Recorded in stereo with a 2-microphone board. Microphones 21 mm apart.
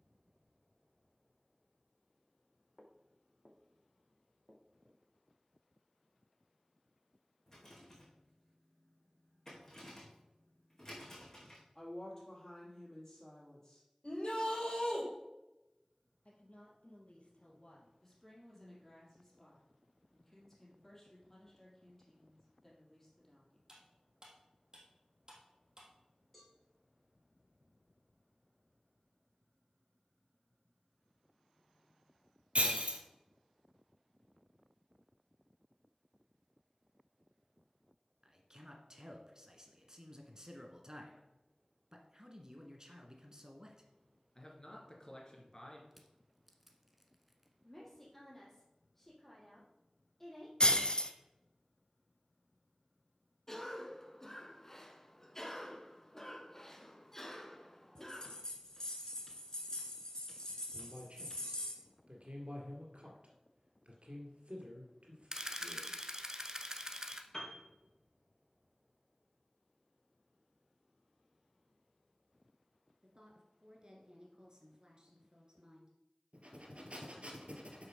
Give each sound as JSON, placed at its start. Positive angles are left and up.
{"t": 2.8, "sound": "footsteps", "side_deg": 15, "distance_m": 2.0}
{"t": 7.5, "sound": "a rattle", "side_deg": 15, "distance_m": 4.0}
{"t": 11.8, "sound": "a woman speaking", "side_deg": 10, "distance_m": 4.5}
{"t": 14.0, "sound": "a shout", "side_deg": 55, "distance_m": 4.0}
{"t": 16.2, "sound": "a woman speaking", "side_deg": 70, "distance_m": 2.5}
{"t": 18.0, "sound": "a woman speaking", "side_deg": 25, "distance_m": 3.5}
{"t": 23.7, "sound": "cutlery clinking", "side_deg": -25, "distance_m": 2.5}
{"t": 26.3, "sound": "a cowbell", "side_deg": 10, "distance_m": 3.0}
{"t": 32.5, "sound": "breaking glass", "side_deg": -55, "distance_m": 1.2}
{"t": 38.2, "sound": "a man speaking", "side_deg": -30, "distance_m": 1.4}
{"t": 44.4, "sound": "a man speaking", "side_deg": 25, "distance_m": 2.5}
{"t": 45.9, "sound": "crushing", "side_deg": 0, "distance_m": 1.1}
{"t": 47.6, "sound": "a woman speaking", "side_deg": 5, "distance_m": 4.0}
{"t": 50.6, "sound": "breaking glass", "side_deg": 50, "distance_m": 0.7}
{"t": 53.5, "sound": "a cough", "side_deg": 20, "distance_m": 1.0}
{"t": 58.0, "sound": "a bell", "side_deg": 35, "distance_m": 1.7}
{"t": 60.7, "sound": "a man speaking", "side_deg": -60, "distance_m": 2.5}
{"t": 65.3, "sound": "a camera shutter", "side_deg": -25, "distance_m": 0.9}
{"t": 67.3, "sound": "a piano", "side_deg": 15, "distance_m": 4.0}
{"t": 73.0, "sound": "a woman speaking", "side_deg": -40, "distance_m": 2.0}
{"t": 76.3, "sound": "breathing", "side_deg": -65, "distance_m": 1.7}